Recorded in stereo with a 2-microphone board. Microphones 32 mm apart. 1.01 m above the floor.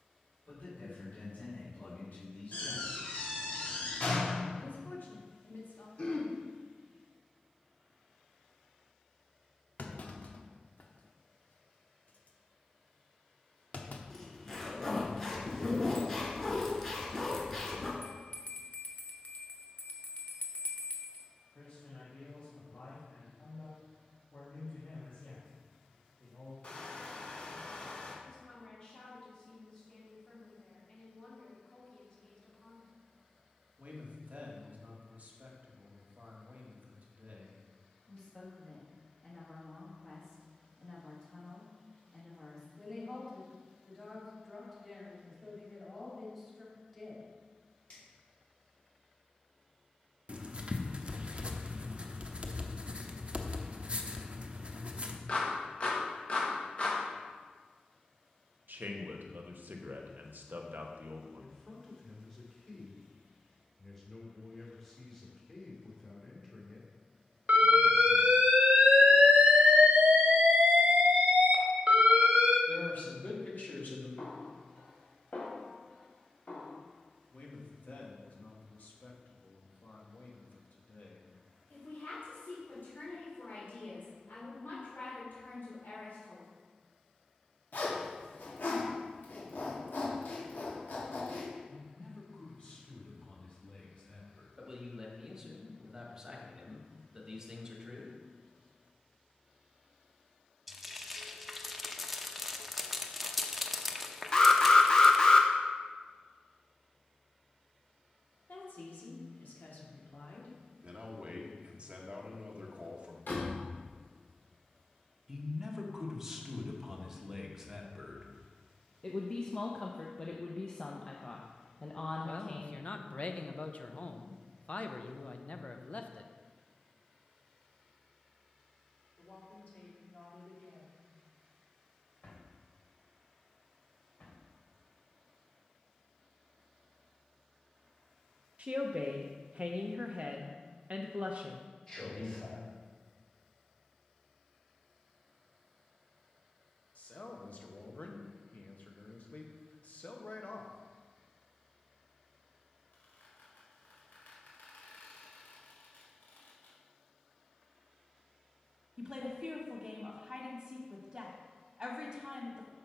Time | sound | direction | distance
0.5 | a man speaking | 65° left (ahead or behind) | 3.5 m
2.5 | a door slam | 55° left (ahead or behind) | 1.8 m
4.6 | a woman speaking | 70° left (ahead or behind) | 1.6 m
6.0 | throat clearing | 40° left (ahead or behind) | 1.0 m
9.8 | a clunk | 55° left (ahead or behind) | 0.7 m
14.1 | a zipper | 15° left (ahead or behind) | 2.0 m
18.0 | a bell | 55° left (ahead or behind) | 0.9 m
21.5 | a man speaking | 65° left (ahead or behind) | 1.9 m
26.6 | crushing | 40° left (ahead or behind) | 1.6 m
28.2 | a woman speaking | 30° left (ahead or behind) | 3 m
33.8 | a man speaking | 55° right (ahead or behind) | 1.4 m
38.1 | a woman speaking | 20° left (ahead or behind) | 1.3 m
42.8 | a woman speaking | 10° left (ahead or behind) | 3 m
47.9 | a finger snap | 45° left (ahead or behind) | 3.5 m
50.3 | writing | 35° right (ahead or behind) | 0.6 m
55.3 | a clap | 40° left (ahead or behind) | 1.2 m
58.7 | a man speaking | 80° right | 0.9 m
61.4 | a man speaking | 15° left (ahead or behind) | 2.5 m
67.5 | an alarm | 55° right (ahead or behind) | 1.3 m
72.7 | a man speaking | 60° left (ahead or behind) | 1.9 m
74.2 | a snare drum | 65° left (ahead or behind) | 2 m
77.3 | a man speaking | 60° left (ahead or behind) | 1.5 m
81.7 | a woman speaking | 75° left (ahead or behind) | 2.5 m
87.7 | a zipper | 75° left (ahead or behind) | 2.0 m
91.7 | a man speaking | 35° left (ahead or behind) | 2.5 m
94.6 | a man speaking | 20° right (ahead or behind) | 1.4 m
100.7 | frying | centre (ahead or behind) | 0.6 m
104.3 | an alarm | 25° left (ahead or behind) | 0.7 m
108.5 | a woman speaking | 75° left (ahead or behind) | 1.9 m
110.8 | a man speaking | 35° right (ahead or behind) | 1.2 m
113.3 | a door slam | 85° left | 2.5 m
115.3 | a man speaking | 15° right (ahead or behind) | 1.2 m
119.0 | a woman speaking | 25° left (ahead or behind) | 0.6 m
122.2 | a man speaking | 45° left (ahead or behind) | 0.6 m
129.2 | a woman speaking | 50° left (ahead or behind) | 2.5 m
132.2 | a drawer | 75° left (ahead or behind) | 2 m
138.6 | a woman speaking | 45° right (ahead or behind) | 0.5 m
141.9 | a man speaking | 25° left (ahead or behind) | 3.5 m
146.9 | a man speaking | 50° left (ahead or behind) | 1.1 m
152.9 | a squeak | 75° left (ahead or behind) | 1.9 m
159.0 | a woman speaking | 25° right (ahead or behind) | 1.5 m